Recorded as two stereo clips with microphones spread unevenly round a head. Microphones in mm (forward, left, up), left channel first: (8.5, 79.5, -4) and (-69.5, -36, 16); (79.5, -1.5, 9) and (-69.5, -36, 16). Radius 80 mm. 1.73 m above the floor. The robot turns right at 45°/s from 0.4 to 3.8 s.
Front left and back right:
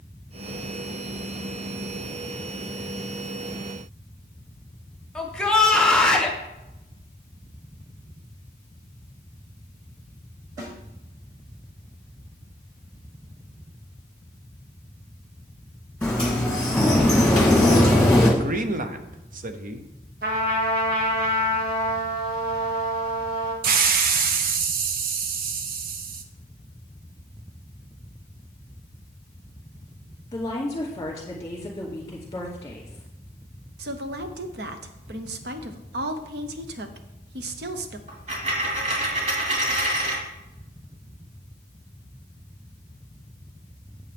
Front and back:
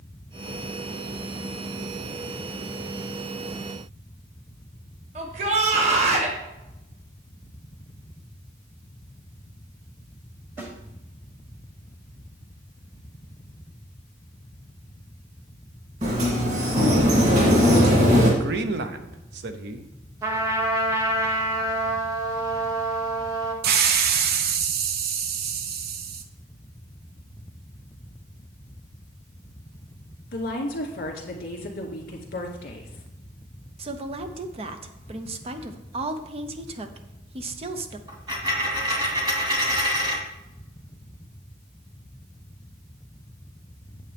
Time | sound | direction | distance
5.2 | a shout | 145° left | 1.4 m
10.6 | a snare drum | 110° right | 1.7 m
16.0 | a sliding door | 140° left | 3 m
18.4 | a man speaking | 150° right | 0.9 m
20.2 | a trumpet | 100° right | 2.0 m
23.6 | a hiss | 140° right | 0.7 m
30.3 | a woman speaking | 15° right | 2 m
33.8 | a woman speaking | 115° right | 0.9 m
38.1 | a dropped coin | 110° right | 2.5 m